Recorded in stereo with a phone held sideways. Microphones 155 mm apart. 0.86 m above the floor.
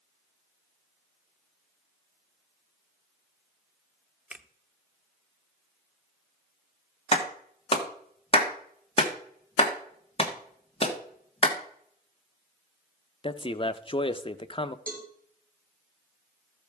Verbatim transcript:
Betsy laughed joyously at the comic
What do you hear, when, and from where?
4.3 s a finger snap: 10° right (ahead or behind), 0.6 m
7.1 s a clap: 40° left (ahead or behind), 1.4 m
13.2 s a man speaking: 35° left (ahead or behind), 0.5 m
14.9 s a cowbell: 65° right (ahead or behind), 2.0 m